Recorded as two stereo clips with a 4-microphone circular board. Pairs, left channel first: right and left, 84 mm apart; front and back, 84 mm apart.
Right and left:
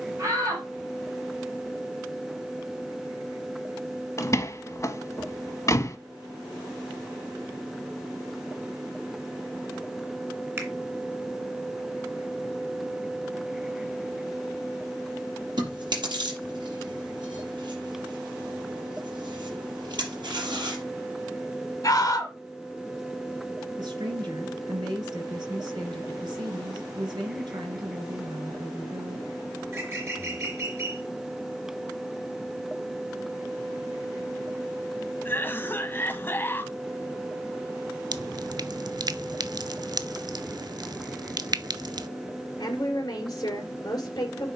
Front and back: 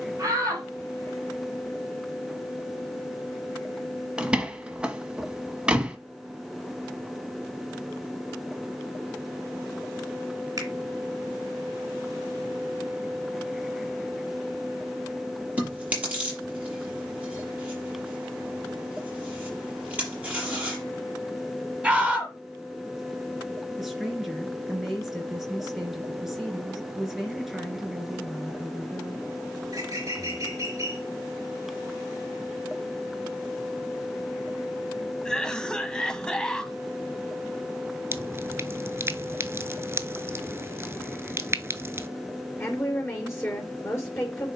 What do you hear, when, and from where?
0.2 s a shout: 130° left, 5.5 m
4.2 s a door slam: 110° right, 0.9 m
10.6 s a finger snap: 145° left, 2 m
15.6 s chewing: 110° left, 6 m
21.8 s a scream: 100° right, 2 m
23.8 s a woman speaking: 90° left, 3 m
29.6 s a bird: 140° left, 3 m
35.2 s a cough: 70° right, 1.2 m
38.1 s dripping: 120° left, 0.5 m
42.6 s a woman speaking: 55° right, 3.5 m